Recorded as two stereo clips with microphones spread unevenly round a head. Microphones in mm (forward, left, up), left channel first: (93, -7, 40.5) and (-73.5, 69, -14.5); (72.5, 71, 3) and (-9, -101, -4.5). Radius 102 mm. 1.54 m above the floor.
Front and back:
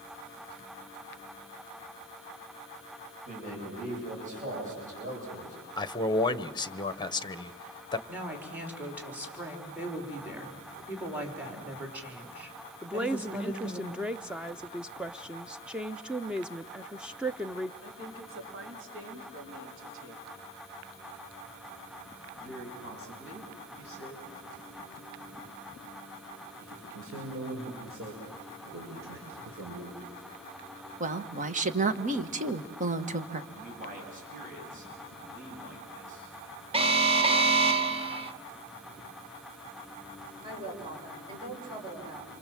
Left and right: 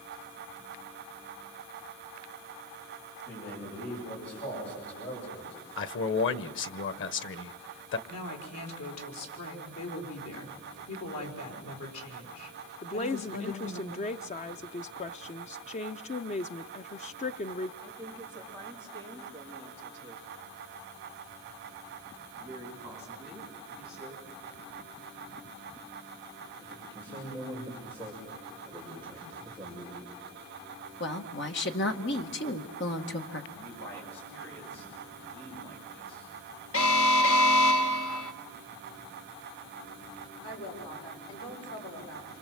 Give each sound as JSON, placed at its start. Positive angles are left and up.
{"t": 3.2, "sound": "a man speaking", "azimuth_deg": 105, "distance_m": 8.0}
{"t": 5.8, "sound": "a man speaking", "azimuth_deg": 40, "distance_m": 1.2}
{"t": 8.1, "sound": "a woman speaking", "azimuth_deg": 75, "distance_m": 4.5}
{"t": 12.8, "sound": "a woman speaking", "azimuth_deg": 50, "distance_m": 0.5}
{"t": 17.8, "sound": "a woman speaking", "azimuth_deg": 145, "distance_m": 4.0}
{"t": 22.4, "sound": "a woman speaking", "azimuth_deg": 125, "distance_m": 9.0}
{"t": 26.6, "sound": "a man speaking", "azimuth_deg": 145, "distance_m": 5.5}
{"t": 31.0, "sound": "a woman speaking", "azimuth_deg": 105, "distance_m": 1.6}
{"t": 33.5, "sound": "a man speaking", "azimuth_deg": 110, "distance_m": 9.0}
{"t": 36.7, "sound": "an alarm", "azimuth_deg": 95, "distance_m": 1.4}
{"t": 40.4, "sound": "a woman speaking", "azimuth_deg": 90, "distance_m": 7.0}